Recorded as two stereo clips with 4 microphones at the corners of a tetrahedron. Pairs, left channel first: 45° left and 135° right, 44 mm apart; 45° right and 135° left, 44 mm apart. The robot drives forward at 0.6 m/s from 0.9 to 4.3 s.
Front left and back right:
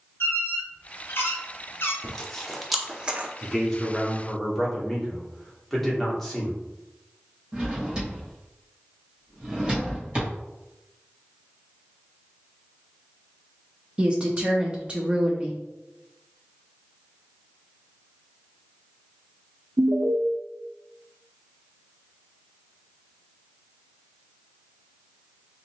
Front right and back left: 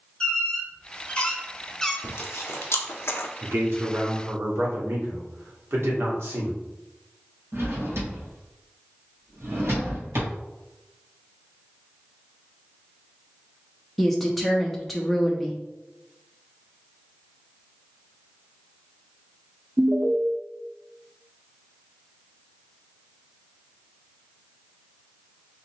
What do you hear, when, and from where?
0.2 s a squeak: 20° left, 1.2 m; by 1.9 s 35° left, 0.7 m
2.0 s chewing: 30° right, 1.0 m; by 3.3 s 75° right, 0.5 m
3.4 s a man speaking: 115° left, 1.5 m; by 6.6 s 130° left, 1.8 m
7.5 s a drawer: 160° left, 2 m
14.0 s a woman speaking: 130° right, 0.9 m
19.8 s an alarm: 155° right, 0.7 m